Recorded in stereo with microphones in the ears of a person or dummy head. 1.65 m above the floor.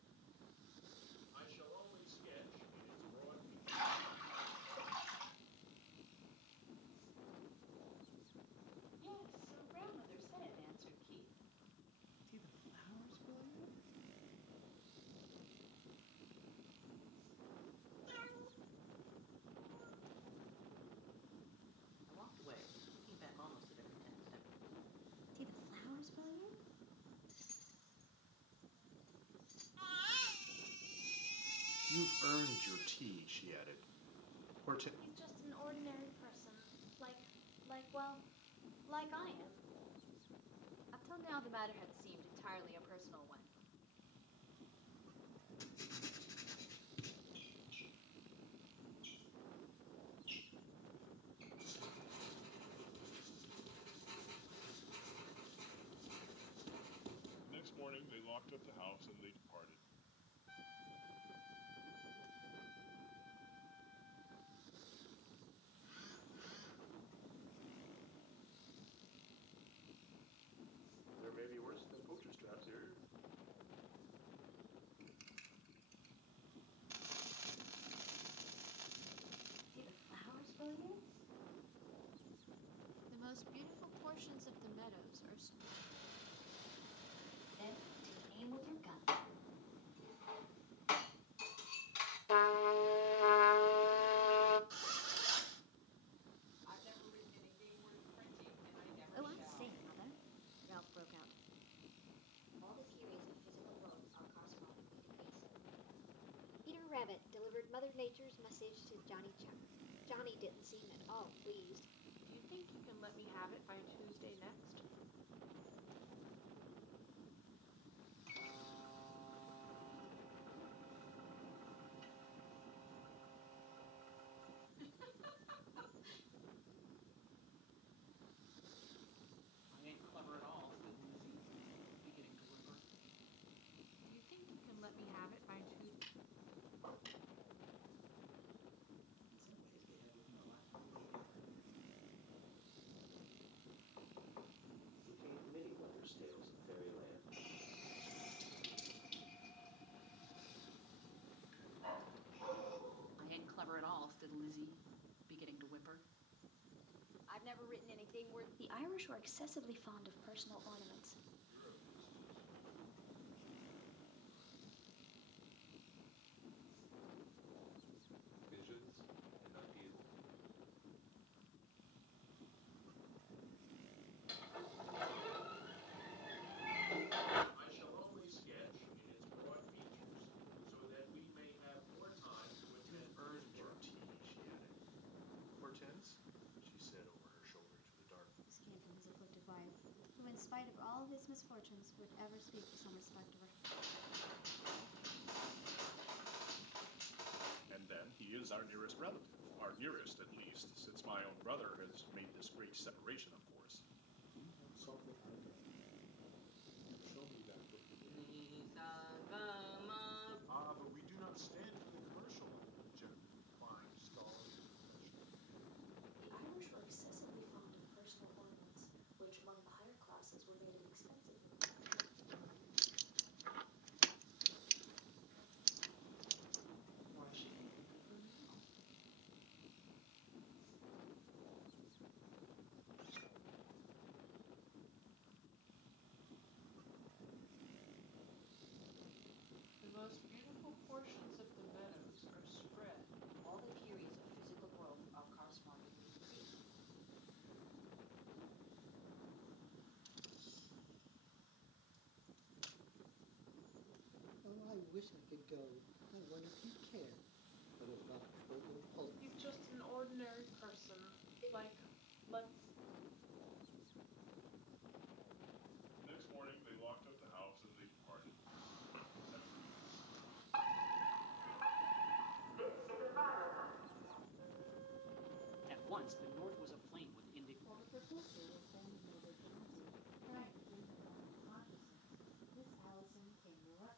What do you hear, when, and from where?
1.3 s a man speaking: 55° right (ahead or behind), 5.5 m
3.7 s a splash: 10° right (ahead or behind), 5 m
9.0 s a woman speaking: 10° left (ahead or behind), 4.5 m
12.3 s a woman speaking: 45° left (ahead or behind), 1.5 m
18.1 s a cat meowing: 30° right (ahead or behind), 1.2 m
22.1 s a man speaking: centre (ahead or behind), 1.7 m
25.4 s a woman speaking: 55° right (ahead or behind), 1.6 m
27.3 s keys jangling: 5° left (ahead or behind), 3.5 m
29.8 s a baby crying: 25° right (ahead or behind), 1.1 m
31.9 s a man speaking: 35° right (ahead or behind), 1.1 m
35.0 s a woman speaking: 10° left (ahead or behind), 2.5 m
40.9 s a woman speaking: 5° right (ahead or behind), 1.5 m
45.6 s writing: 25° left (ahead or behind), 0.7 m
47.3 s a squeak: 25° right (ahead or behind), 4.5 m
51.6 s writing: 35° right (ahead or behind), 3.5 m
57.5 s a man speaking: 30° left (ahead or behind), 0.6 m
60.5 s a trumpet: 5° left (ahead or behind), 4 m
65.7 s a phone buzzing: 5° right (ahead or behind), 4.5 m
71.2 s a man speaking: 5° right (ahead or behind), 3 m
75.0 s a rattle: 80° right, 2.5 m
76.9 s frying: 20° right (ahead or behind), 0.6 m
79.7 s a woman speaking: 10° left (ahead or behind), 8 m
83.1 s a woman speaking: 75° right (ahead or behind), 1.0 m
85.6 s an explosion: 35° right (ahead or behind), 7 m
87.6 s a woman speaking: 10° left (ahead or behind), 7 m
89.1 s dishes clattering: 40° left (ahead or behind), 1.2 m
92.3 s a trumpet: 45° left (ahead or behind), 0.5 m
94.7 s a zipper: 85° right, 1.8 m
96.6 s a woman speaking: 5° right (ahead or behind), 9 m
99.1 s a woman speaking: 65° right (ahead or behind), 0.8 m
102.6 s a woman speaking: 45° right (ahead or behind), 5 m
106.7 s a woman speaking: 30° left (ahead or behind), 0.5 m
112.3 s a woman speaking: 20° left (ahead or behind), 1.1 m
118.3 s a microwave: 50° right (ahead or behind), 1.1 m
124.8 s a giggle: 65° right (ahead or behind), 5.5 m
129.7 s a woman speaking: centre (ahead or behind), 9 m
134.1 s a woman speaking: 60° left (ahead or behind), 0.9 m
136.0 s tapping: 30° right (ahead or behind), 8 m
139.3 s a man speaking: 35° right (ahead or behind), 8 m
140.7 s knocking: 40° left (ahead or behind), 1.4 m
144.9 s a man speaking: 10° right (ahead or behind), 4.5 m
147.3 s a running tap: 5° left (ahead or behind), 1.4 m
151.8 s a dog barking: 30° right (ahead or behind), 2.0 m
153.2 s a woman speaking: 55° right (ahead or behind), 1.2 m
157.3 s a woman speaking: 10° left (ahead or behind), 1.4 m
158.6 s a woman speaking: centre (ahead or behind), 1.1 m
161.5 s a man speaking: 65° right (ahead or behind), 3 m
168.5 s a man speaking: 10° right (ahead or behind), 4.5 m
174.3 s a sliding door: 10° right (ahead or behind), 1.1 m
177.5 s a man speaking: 70° right (ahead or behind), 5 m
182.8 s a man speaking: 15° left (ahead or behind), 2 m
188.5 s a woman speaking: 45° left (ahead or behind), 1.3 m
193.6 s a gunshot: 25° right (ahead or behind), 5 m
197.7 s a man speaking: 25° right (ahead or behind), 1.3 m
204.3 s a man speaking: 40° left (ahead or behind), 2.5 m
208.0 s singing: 5° left (ahead or behind), 2.5 m
210.5 s a man speaking: 70° right (ahead or behind), 3 m
216.2 s a woman speaking: 15° right (ahead or behind), 5.5 m
221.6 s crushing: 55° right (ahead or behind), 0.6 m
227.1 s a woman speaking: 25° right (ahead or behind), 5.5 m
233.0 s a clink: 50° right (ahead or behind), 1.6 m
239.8 s a woman speaking: 10° left (ahead or behind), 3.5 m
243.4 s a woman speaking: centre (ahead or behind), 9.5 m
250.1 s tape being pulled: 20° right (ahead or behind), 0.6 m
254.4 s a man speaking: 55° right (ahead or behind), 1.7 m
259.2 s a woman speaking: centre (ahead or behind), 4 m
261.4 s a cowbell: 5° left (ahead or behind), 7 m
266.0 s a man speaking: 10° left (ahead or behind), 7.5 m
268.5 s footsteps: 30° left (ahead or behind), 5.5 m; by 270.4 s 20° left (ahead or behind), 5 m
270.5 s a fire alarm: 40° right (ahead or behind), 3.5 m
274.4 s a flute: 85° right, 1.0 m
275.7 s a man speaking: centre (ahead or behind), 1.1 m
277.6 s a woman speaking: 35° left (ahead or behind), 3 m